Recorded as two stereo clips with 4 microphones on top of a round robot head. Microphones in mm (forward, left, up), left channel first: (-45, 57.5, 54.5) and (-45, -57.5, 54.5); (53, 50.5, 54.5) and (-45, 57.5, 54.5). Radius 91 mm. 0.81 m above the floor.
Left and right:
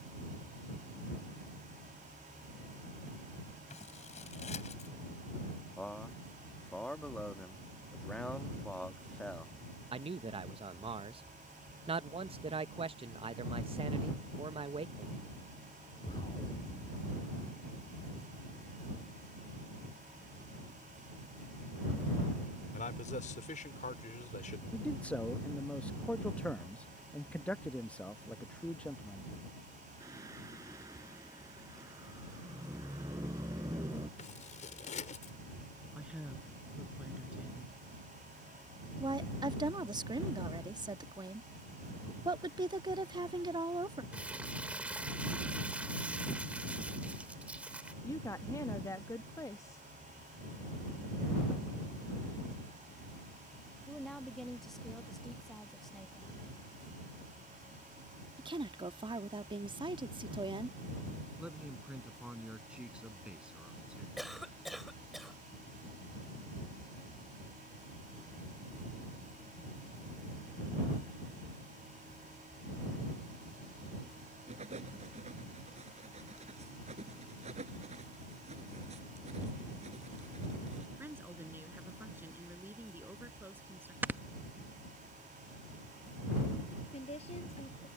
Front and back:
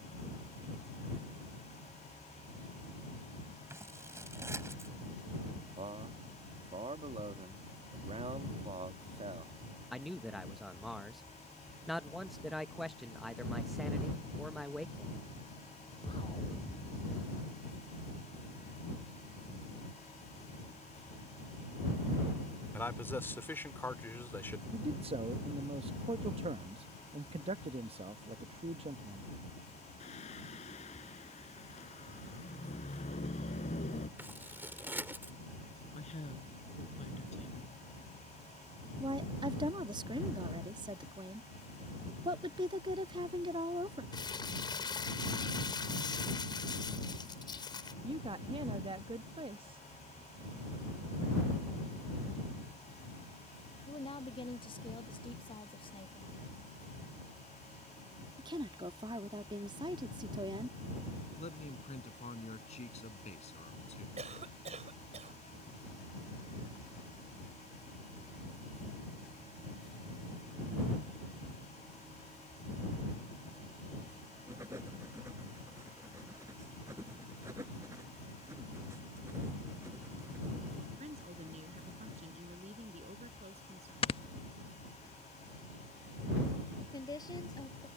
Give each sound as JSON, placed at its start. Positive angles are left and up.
{"t": 3.7, "sound": "scissors", "azimuth_deg": 115}
{"t": 5.8, "sound": "a man speaking", "azimuth_deg": 170}
{"t": 9.9, "sound": "a man speaking", "azimuth_deg": -95}
{"t": 16.0, "sound": "an explosion", "azimuth_deg": 30}
{"t": 22.7, "sound": "a man speaking", "azimuth_deg": 65}
{"t": 24.7, "sound": "a man speaking", "azimuth_deg": 170}
{"t": 30.0, "sound": "singing", "azimuth_deg": -20}
{"t": 34.2, "sound": "scissors", "azimuth_deg": 105}
{"t": 35.9, "sound": "a woman speaking", "azimuth_deg": -5}
{"t": 39.0, "sound": "a woman speaking", "azimuth_deg": -140}
{"t": 44.1, "sound": "crumpling", "azimuth_deg": -15}
{"t": 48.0, "sound": "a woman speaking", "azimuth_deg": 150}
{"t": 53.9, "sound": "a woman speaking", "azimuth_deg": 5}
{"t": 58.4, "sound": "a woman speaking", "azimuth_deg": -135}
{"t": 61.4, "sound": "a man speaking", "azimuth_deg": -5}
{"t": 64.2, "sound": "a cough", "azimuth_deg": 180}
{"t": 74.5, "sound": "writing", "azimuth_deg": -115}
{"t": 81.0, "sound": "a woman speaking", "azimuth_deg": -160}
{"t": 84.0, "sound": "snoring", "azimuth_deg": -15}
{"t": 86.9, "sound": "a woman speaking", "azimuth_deg": 45}